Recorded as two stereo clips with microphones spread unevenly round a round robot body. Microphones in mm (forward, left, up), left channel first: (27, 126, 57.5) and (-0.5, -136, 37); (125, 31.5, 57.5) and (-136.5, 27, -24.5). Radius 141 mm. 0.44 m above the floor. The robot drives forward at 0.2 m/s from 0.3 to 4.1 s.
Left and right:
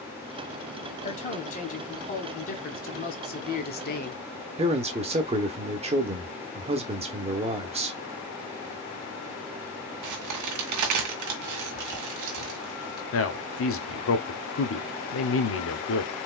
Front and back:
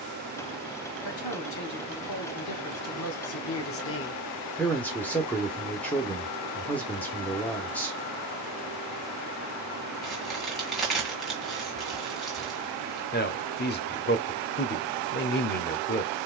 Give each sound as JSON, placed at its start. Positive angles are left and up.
{"t": 1.0, "sound": "a man speaking", "azimuth_deg": 20, "distance_m": 1.3}
{"t": 4.6, "sound": "a man speaking", "azimuth_deg": -115, "distance_m": 0.8}
{"t": 10.0, "sound": "a crack", "azimuth_deg": -95, "distance_m": 1.6}
{"t": 13.1, "sound": "a man speaking", "azimuth_deg": 60, "distance_m": 1.0}